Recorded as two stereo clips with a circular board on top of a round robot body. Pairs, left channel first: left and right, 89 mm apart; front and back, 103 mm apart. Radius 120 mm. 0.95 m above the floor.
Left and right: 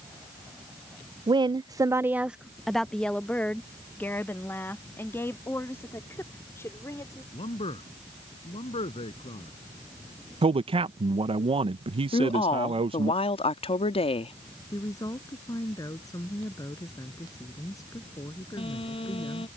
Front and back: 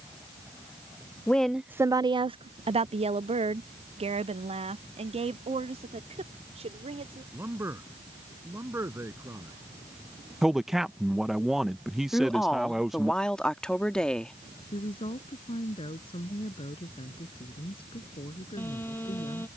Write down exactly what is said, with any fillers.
When somebody asked about the yellow bird, Garabin laughed and gave orders that the cook should bring it to... Lumber! Lumber, they cried. Told the captain what I wanted, but he said as how I was... the wild October day. He resolved to find out something about his antecedents before he permitted the young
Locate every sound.
1.3 s a woman speaking: 75° right; by 7.2 s 155° left
7.3 s a man speaking: 110° left
10.4 s a man speaking: 95° right
12.1 s a woman speaking: 85° left
14.7 s a woman speaking: 40° left
18.6 s a phone buzzing: 70° left